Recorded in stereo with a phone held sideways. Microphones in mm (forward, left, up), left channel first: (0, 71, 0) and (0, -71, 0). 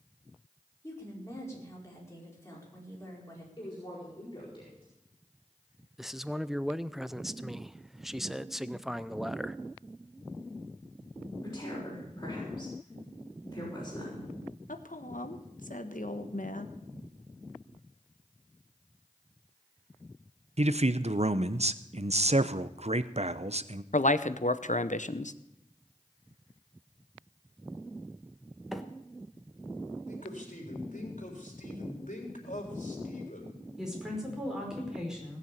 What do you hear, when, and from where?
0.8 s a woman speaking: 20° left (ahead or behind), 5 m
3.6 s a woman speaking: 30° left (ahead or behind), 4.5 m
6.0 s a man speaking: centre (ahead or behind), 0.5 m
11.4 s a woman speaking: 20° left (ahead or behind), 5.5 m
14.7 s a woman speaking: 70° left (ahead or behind), 1.3 m
20.6 s a man speaking: 50° right (ahead or behind), 0.6 m
23.9 s a man speaking: 65° left (ahead or behind), 0.7 m
28.7 s a microwave: centre (ahead or behind), 1.1 m
30.1 s a man speaking: 65° left (ahead or behind), 4 m
33.8 s a woman speaking: 5° right (ahead or behind), 5 m